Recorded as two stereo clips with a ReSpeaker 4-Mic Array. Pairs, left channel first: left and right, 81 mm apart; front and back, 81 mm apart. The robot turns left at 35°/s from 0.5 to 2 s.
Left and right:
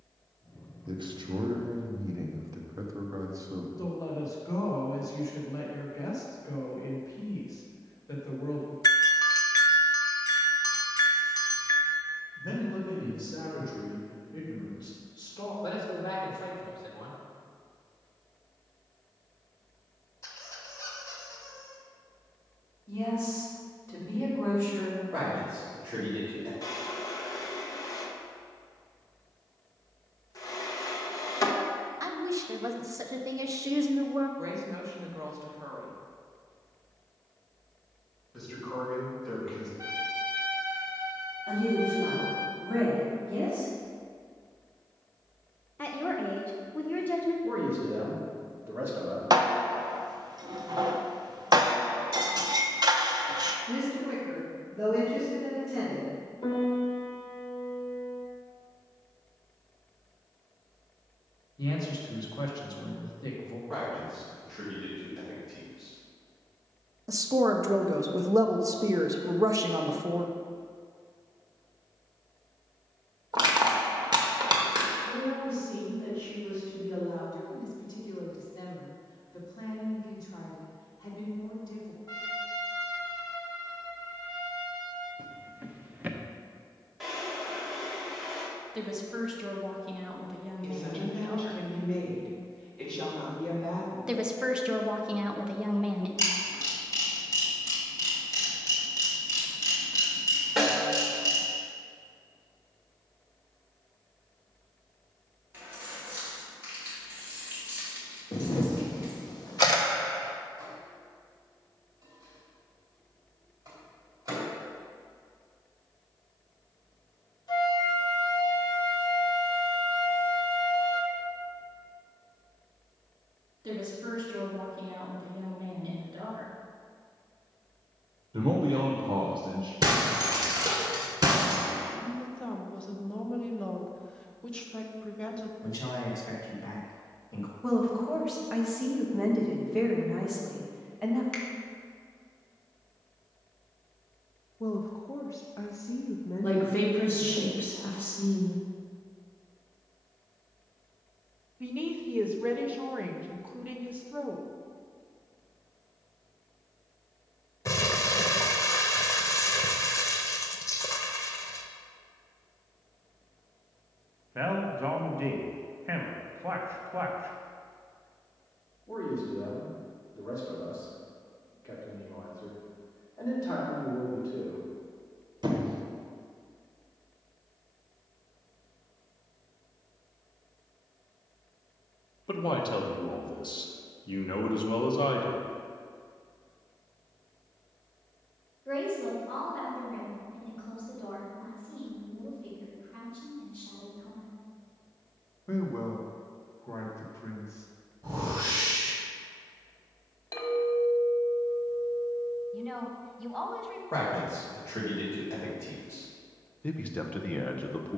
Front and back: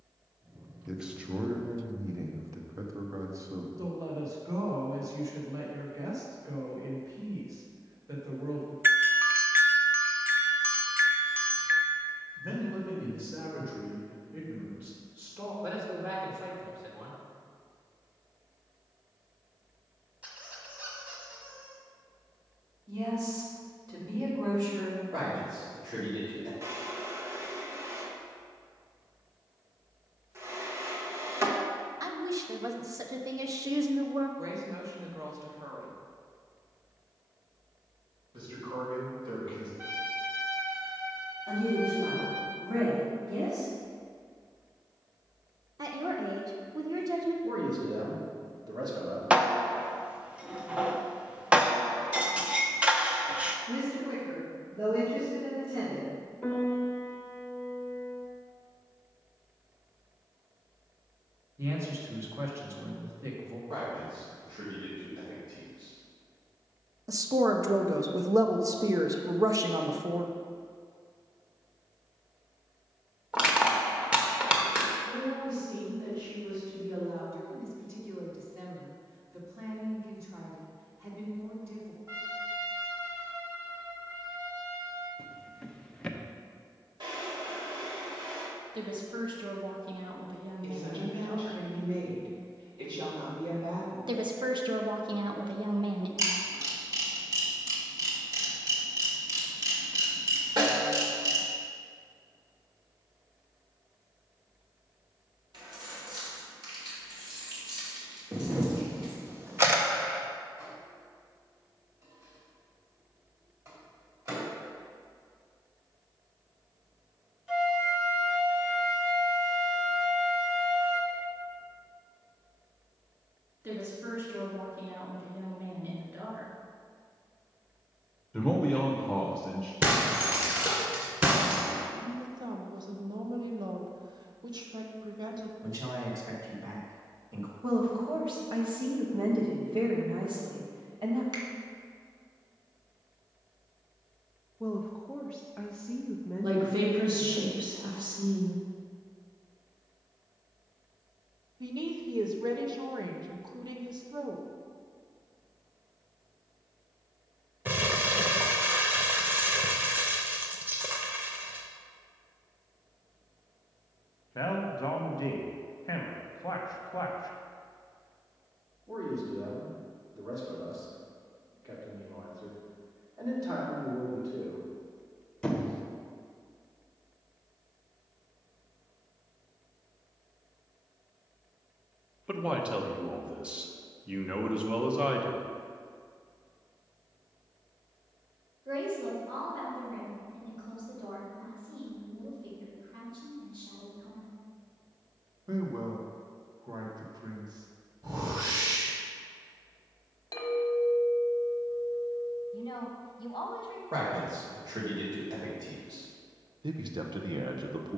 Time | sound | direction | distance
0.9 | a man speaking | 95° right | 0.8 m
3.8 | a woman speaking | 135° left | 1.3 m
8.8 | a doorbell | 120° left | 0.6 m
12.4 | a man speaking | 120° left | 2.5 m
15.6 | a man speaking | 125° left | 2 m
20.2 | a squeak | 120° left | 1.5 m
22.9 | a woman speaking | 150° left | 3 m
25.1 | a man speaking | 160° right | 3 m
26.6 | a drawer | 130° left | 0.9 m
32.0 | a woman speaking | 135° right | 0.7 m
34.4 | a woman speaking | 135° right | 1.0 m
38.3 | a man speaking | straight behind | 3 m
39.8 | a trumpet | 130° right | 2 m
41.5 | a woman speaking | 155° right | 2.5 m
45.8 | a woman speaking | 155° left | 0.8 m
47.4 | a man speaking | 150° right | 1.8 m
49.3 | dishes clattering | 105° right | 0.6 m
53.7 | a woman speaking | 175° right | 2.5 m
56.4 | a piano | 75° left | 1.0 m
61.6 | a man speaking | 125° left | 1.3 m
63.7 | a man speaking | 175° right | 2.5 m
67.1 | a woman speaking | 135° right | 0.5 m
73.3 | crushing | 105° right | 1.0 m
75.1 | a woman speaking | 150° left | 3 m
77.3 | a woman speaking | 125° left | 1.9 m
82.1 | a trumpet | 130° left | 1.6 m
85.2 | a drawer | 60° right | 0.6 m
87.0 | a drawer | 175° right | 1.9 m
88.7 | a woman speaking | 175° right | 1.3 m
90.6 | a woman speaking | 170° left | 2.5 m
94.1 | a woman speaking | 170° right | 0.8 m
96.2 | a camera shutter | 140° left | 1.5 m
100.6 | a snare drum | 175° right | 1.7 m
105.5 | keys jangling | 155° right | 2.5 m
108.3 | a camera shutter | 125° left | 1.1 m
110.6 | a microwave | 135° right | 2.5 m
117.5 | a flute | 100° left | 1.0 m
123.6 | a woman speaking | 120° right | 2.5 m
128.3 | a man speaking | 90° right | 0.8 m
129.8 | breaking glass | 115° right | 2 m
131.9 | a woman speaking | 165° left | 0.8 m
135.6 | a man speaking | 135° left | 1.4 m
137.6 | a woman speaking | 175° right | 1.5 m
141.3 | a finger snap | 170° left | 0.9 m
144.6 | a woman speaking | 75° left | 0.5 m
146.4 | a woman speaking | 155° left | 1.6 m
151.6 | a woman speaking | 160° right | 0.8 m
157.7 | crumpling | 125° left | 0.6 m
164.3 | a man speaking | 35° right | 0.9 m
168.9 | a man speaking | 140° left | 2.5 m
175.4 | a squeak | 80° right | 0.8 m
182.3 | a man speaking | 105° left | 0.9 m
188.7 | a woman speaking | 160° left | 3 m
195.5 | a man speaking | 145° left | 1.2 m
198.0 | a whoosh | 140° right | 3 m
200.3 | a clink | 45° left | 1.0 m
202.5 | a woman speaking | 5° left | 1.2 m
203.9 | a man speaking | 145° left | 1.8 m
206.6 | a man speaking | 160° left | 0.7 m